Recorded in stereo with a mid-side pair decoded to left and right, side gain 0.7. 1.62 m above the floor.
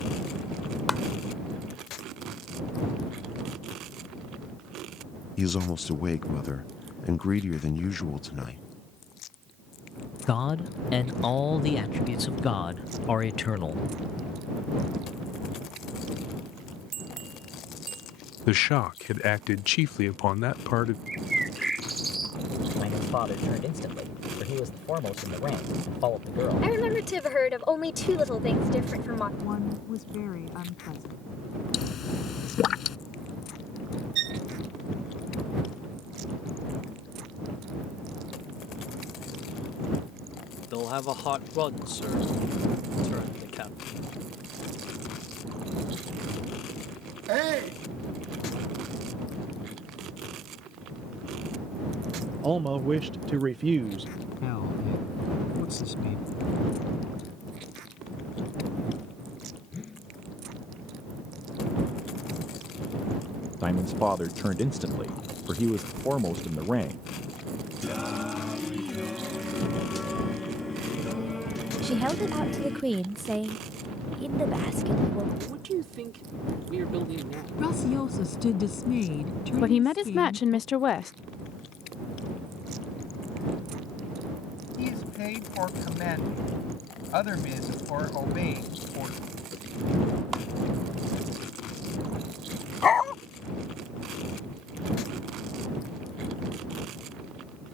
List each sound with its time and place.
0.9 s a clap: 10° left
5.4 s a man speaking: 25° left
10.3 s a man speaking: 35° left
16.9 s a bell: 40° right
18.5 s a man speaking: 65° left
21.1 s a bird: 10° right
22.8 s a man speaking: 55° left
26.6 s a woman speaking: 25° left
29.4 s a woman speaking: 55° left
31.7 s a pop: 45° left
34.1 s a violin: 55° right
40.7 s a man speaking: 60° left
47.3 s a shout: 70° right
52.4 s a man speaking: 20° right
54.4 s a man speaking: 70° left
59.7 s a whoosh: 20° left
63.6 s a man speaking: straight ahead
66.0 s a whoosh: 65° left
67.8 s singing: 15° left
71.8 s a woman speaking: 5° right
75.4 s a man speaking: 45° right
77.6 s a woman speaking: 35° left
79.6 s a woman speaking: 40° left
84.8 s a man speaking: 65° left
90.3 s a clap: 25° right
92.8 s a dog barking: 35° left